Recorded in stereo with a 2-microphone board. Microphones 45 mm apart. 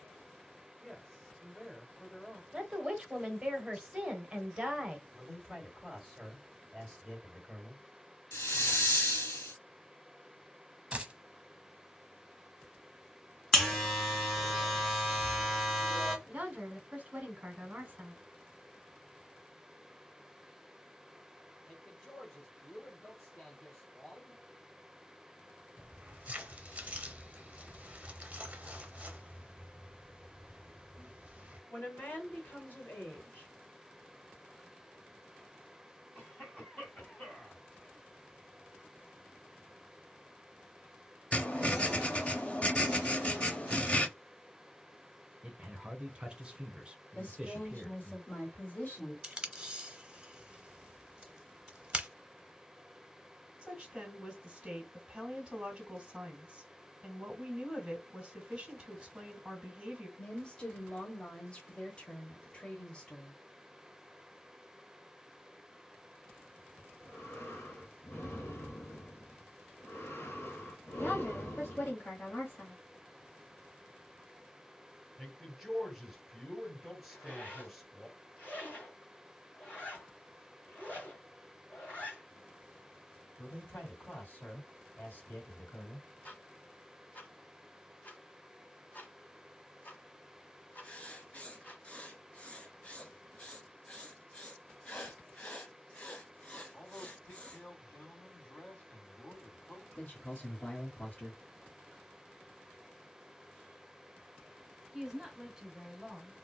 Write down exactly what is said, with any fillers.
Yes, and there, for their own. Let the witch woman bear her sin and die. Will they try to cross her? Asked Dick of the colonel. Yonder, the first wedding card on our side. If the Georges do and don't stand here squalling. When a man becomes of age. It had hardly touched his fingers. The strangeness of my position. Such then was the state of paleontological science, and what we knew of it was sufficient to explain our behavior. Men stood in long lines for their turn at the trading store. Yonder, the first wedding card on our side. Take the Georges, Pew, and don't stand here squat. Will they try to cross, sir? Asked Dick of the colonel. All those pigtailed gentlemen dressed in wood or coat. Then she calls him vile impostor. He has not lived here very long.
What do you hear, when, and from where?
0.8 s a woman speaking: 5° left (ahead or behind), 1.1 m
2.5 s a woman speaking: 25° right (ahead or behind), 1.0 m
5.1 s a man speaking: centre (ahead or behind), 1.8 m
8.3 s a hiss: 80° left, 1.6 m
10.9 s a dropped coin: 25° right (ahead or behind), 0.8 m
13.5 s a buzzer: 5° left (ahead or behind), 1.2 m
16.3 s a woman speaking: 30° right (ahead or behind), 0.9 m
21.7 s a man speaking: 15° left (ahead or behind), 1.3 m
25.8 s keys jangling: 30° right (ahead or behind), 0.7 m
31.7 s a woman speaking: 40° left (ahead or behind), 2 m
36.1 s a cough: 40° left (ahead or behind), 2.5 m
41.3 s writing: 30° left (ahead or behind), 0.6 m
45.4 s a man speaking: 25° right (ahead or behind), 1.1 m
47.1 s a woman speaking: 35° left (ahead or behind), 1.8 m
49.2 s tape being pulled: 25° right (ahead or behind), 0.7 m
53.6 s a woman speaking: 20° right (ahead or behind), 1.8 m
60.2 s a woman speaking: 25° left (ahead or behind), 0.9 m
66.8 s breathing: 65° left (ahead or behind), 1.0 m
71.0 s a woman speaking: 45° left (ahead or behind), 1.4 m
75.2 s a man speaking: centre (ahead or behind), 2.5 m
77.1 s a zipper: 40° left (ahead or behind), 2.5 m
83.4 s a man speaking: 45° left (ahead or behind), 2 m
86.2 s ticking: 40° left (ahead or behind), 0.9 m
90.8 s writing: 30° left (ahead or behind), 0.9 m
96.7 s a man speaking: 30° left (ahead or behind), 2 m
100.0 s a man speaking: 40° left (ahead or behind), 1.6 m
104.9 s a woman speaking: 10° right (ahead or behind), 1.4 m